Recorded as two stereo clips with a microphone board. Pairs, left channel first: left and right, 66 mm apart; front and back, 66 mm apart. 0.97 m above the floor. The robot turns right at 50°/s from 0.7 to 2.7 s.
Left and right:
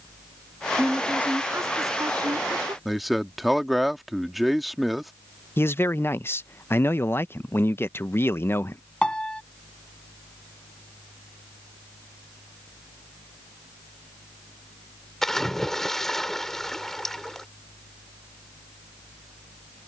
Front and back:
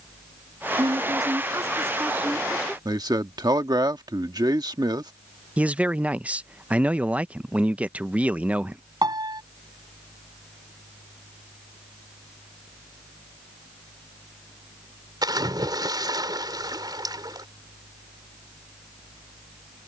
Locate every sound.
0.8 s a woman speaking: straight behind; by 2.8 s 85° right
2.9 s a man speaking: straight behind
5.6 s a man speaking: 120° left
9.0 s a piano: 165° left
15.2 s a splash: 175° left